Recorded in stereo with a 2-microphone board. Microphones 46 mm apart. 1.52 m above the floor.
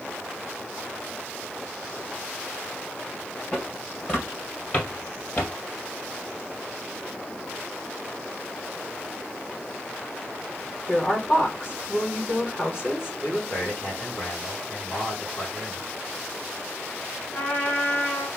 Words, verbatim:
Here are Fox. Will you build houses? We refer to Captain Bramble and Maw as a quadroon.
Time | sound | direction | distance
3.5 | footsteps | 20° left (ahead or behind) | 1.9 m
10.9 | a woman speaking | 45° left (ahead or behind) | 2 m
13.2 | a man speaking | 50° left (ahead or behind) | 2 m
17.3 | a trumpet | 35° left (ahead or behind) | 1.1 m